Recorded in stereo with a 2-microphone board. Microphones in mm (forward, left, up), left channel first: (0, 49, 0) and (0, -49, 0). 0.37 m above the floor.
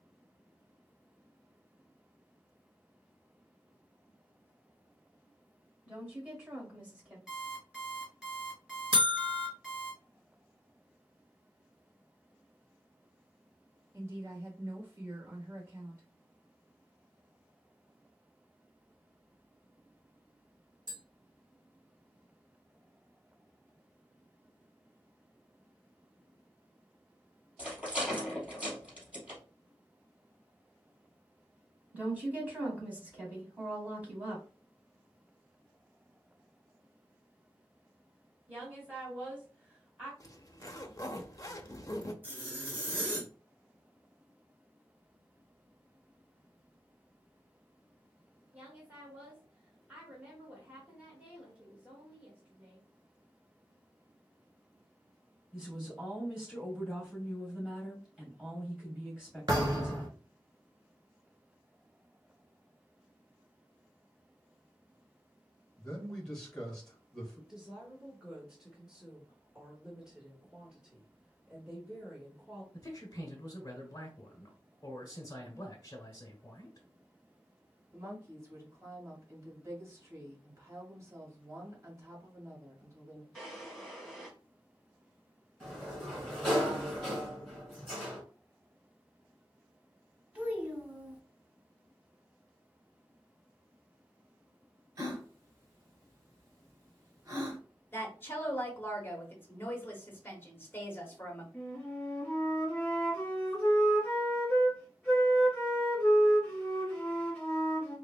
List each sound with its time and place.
5.8 s a woman speaking: 15° right (ahead or behind), 2.0 m
7.3 s an alarm clock: 5° right (ahead or behind), 2 m
8.9 s a buzzer: 60° right (ahead or behind), 0.6 m
13.9 s a woman speaking: 25° right (ahead or behind), 0.9 m
20.9 s tapping: 35° right (ahead or behind), 1.7 m
27.6 s a rattle: 10° right (ahead or behind), 2.5 m
31.9 s a woman speaking: 15° right (ahead or behind), 2 m
38.5 s a woman speaking: 15° right (ahead or behind), 2.0 m
40.2 s a zipper: 35° left (ahead or behind), 0.5 m
42.2 s a zipper: 20° right (ahead or behind), 2 m
48.5 s a woman speaking: 15° right (ahead or behind), 1.3 m
55.5 s a woman speaking: 5° right (ahead or behind), 2.5 m
59.5 s a thud: 40° right (ahead or behind), 1.7 m
65.8 s a man speaking: 5° left (ahead or behind), 1.3 m
67.5 s a woman speaking: 5° right (ahead or behind), 1.1 m
72.7 s a man speaking: 40° left (ahead or behind), 1.1 m
77.9 s a woman speaking: 30° right (ahead or behind), 1.9 m
83.3 s a drawer: 5° left (ahead or behind), 1.7 m
85.6 s a sliding door: centre (ahead or behind), 2.5 m
90.3 s a child speaking: 15° right (ahead or behind), 1.4 m
95.0 s a gasp: 30° right (ahead or behind), 2 m
97.9 s a woman speaking: 20° left (ahead or behind), 1.0 m
101.5 s a flute: 10° left (ahead or behind), 1.6 m